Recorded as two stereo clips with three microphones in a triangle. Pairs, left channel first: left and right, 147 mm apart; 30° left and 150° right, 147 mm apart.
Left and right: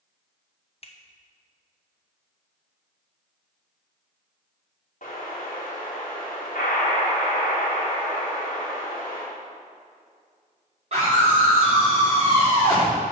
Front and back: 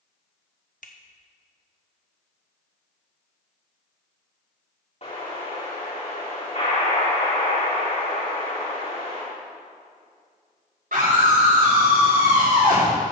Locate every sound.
0.8 s a finger snap: 50° left, 1.1 m
5.0 s an explosion: 70° left, 3.5 m
10.9 s a scream: 135° right, 5 m